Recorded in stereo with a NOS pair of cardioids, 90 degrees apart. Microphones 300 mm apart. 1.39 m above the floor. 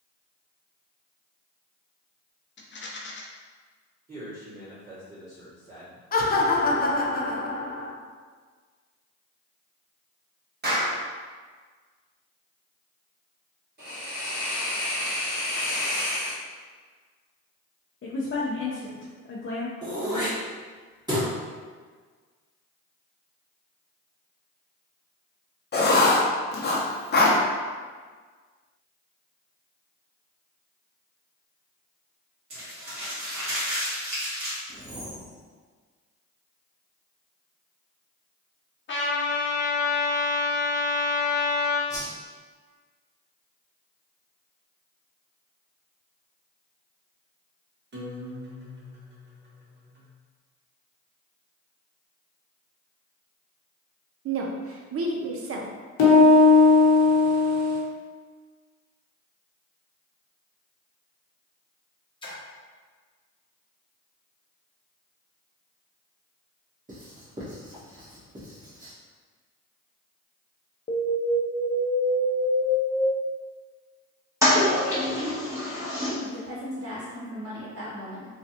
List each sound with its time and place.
2.6 s a rattle: 40° left, 0.6 m
4.1 s a man speaking: 25° right, 1.9 m
6.1 s laughter: 30° left, 0.6 m
10.6 s a clap: 35° right, 1.5 m
13.8 s a hiss: 35° right, 1.7 m
18.0 s a woman speaking: 40° left, 0.6 m
19.8 s throat clearing: 15° right, 1.4 m
25.7 s writing: 35° left, 0.8 m
32.5 s crumpling: 45° right, 1.7 m
34.7 s a whoosh: 15° right, 1.1 m
38.9 s a trumpet: 40° left, 1.0 m
41.9 s a whoosh: 10° left, 1.2 m
47.9 s a guitar: 35° right, 1.0 m
54.2 s a woman speaking: 50° right, 0.6 m
56.0 s a piano: 65° left, 1.1 m
62.2 s a splash: 15° left, 0.9 m
66.9 s writing: 25° right, 1.4 m
70.9 s an alarm: 25° left, 0.5 m
74.4 s a toilet flushing: 10° right, 1.2 m
76.2 s a woman speaking: 50° right, 1.4 m